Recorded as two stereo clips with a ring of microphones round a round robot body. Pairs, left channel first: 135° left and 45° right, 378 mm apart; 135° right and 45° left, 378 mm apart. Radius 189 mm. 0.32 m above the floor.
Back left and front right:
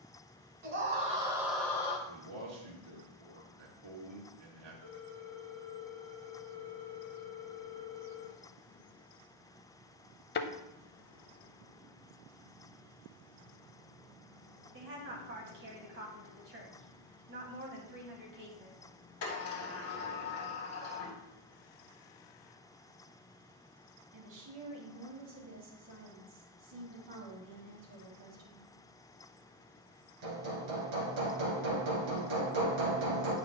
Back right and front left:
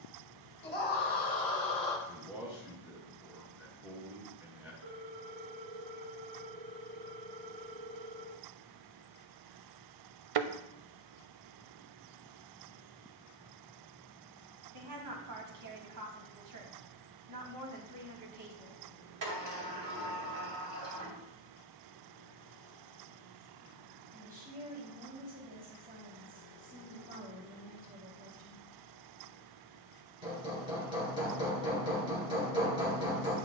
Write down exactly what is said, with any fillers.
In Washington for a whole and half. They had not car to carry the coffin to the church. Not more than three hundred paces. And the sheer enormous abyss of silence seemed to follow the inevitable question.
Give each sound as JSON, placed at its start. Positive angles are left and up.
{"t": 0.6, "sound": "a scream", "azimuth_deg": -85, "distance_m": 2.0}
{"t": 2.1, "sound": "a man speaking", "azimuth_deg": -40, "distance_m": 3.5}
{"t": 4.8, "sound": "a ringtone", "azimuth_deg": 15, "distance_m": 3.0}
{"t": 10.3, "sound": "a thud", "azimuth_deg": 70, "distance_m": 0.6}
{"t": 14.7, "sound": "a woman speaking", "azimuth_deg": 15, "distance_m": 2.0}
{"t": 19.2, "sound": "a sliding door", "azimuth_deg": 85, "distance_m": 2.5}
{"t": 24.1, "sound": "a woman speaking", "azimuth_deg": -20, "distance_m": 2.5}
{"t": 30.2, "sound": "hammering", "azimuth_deg": -35, "distance_m": 3.0}